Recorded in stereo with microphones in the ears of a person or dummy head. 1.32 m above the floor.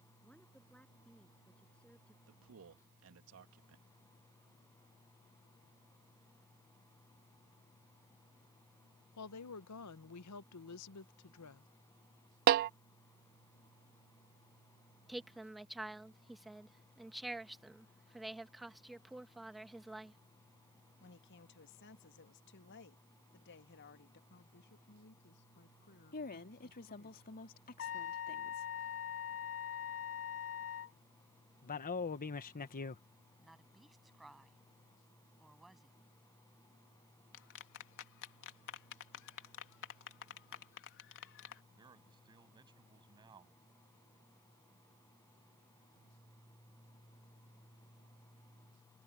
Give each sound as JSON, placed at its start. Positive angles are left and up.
{"t": 0.2, "sound": "a woman speaking", "side_deg": 5}
{"t": 2.2, "sound": "a man speaking", "side_deg": -75}
{"t": 9.2, "sound": "a woman speaking", "side_deg": 90}
{"t": 12.5, "sound": "a snare drum", "side_deg": -55}
{"t": 15.1, "sound": "a woman speaking", "side_deg": -5}
{"t": 21.0, "sound": "a woman speaking", "side_deg": 55}
{"t": 24.3, "sound": "a woman speaking", "side_deg": 55}
{"t": 26.1, "sound": "a woman speaking", "side_deg": 45}
{"t": 27.8, "sound": "a trumpet", "side_deg": 60}
{"t": 31.6, "sound": "a man speaking", "side_deg": 40}
{"t": 33.4, "sound": "a woman speaking", "side_deg": 0}
{"t": 37.3, "sound": "a clap", "side_deg": 65}
{"t": 41.8, "sound": "a man speaking", "side_deg": -25}